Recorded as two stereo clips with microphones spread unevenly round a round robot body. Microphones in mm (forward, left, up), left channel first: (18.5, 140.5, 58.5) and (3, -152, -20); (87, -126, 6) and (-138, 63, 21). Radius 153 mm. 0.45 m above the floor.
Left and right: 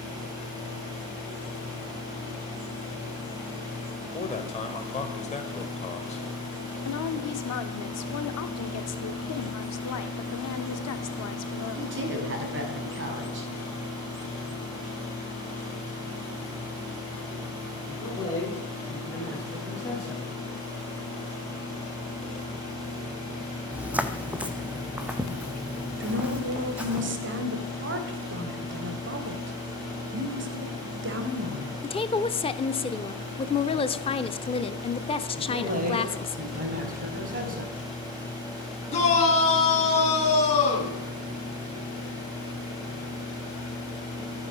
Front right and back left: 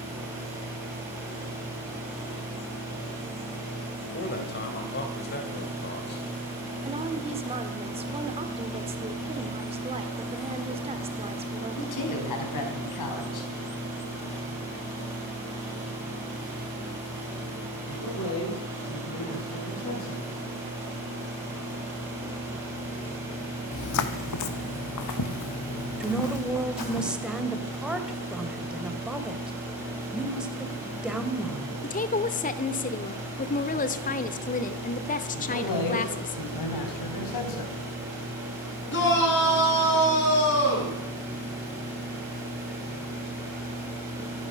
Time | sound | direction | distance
4.1 | a man speaking | 15° left | 2.5 m
6.8 | a woman speaking | 75° left | 1.5 m
11.8 | a woman speaking | 50° right | 4 m
17.9 | a man speaking | straight ahead | 7.5 m
23.7 | footsteps | 5° left | 0.7 m
26.0 | a woman speaking | 130° right | 2 m
31.8 | a woman speaking | 5° left | 0.9 m
35.4 | a man speaking | 40° right | 3.5 m
38.9 | a shout | 15° left | 5.5 m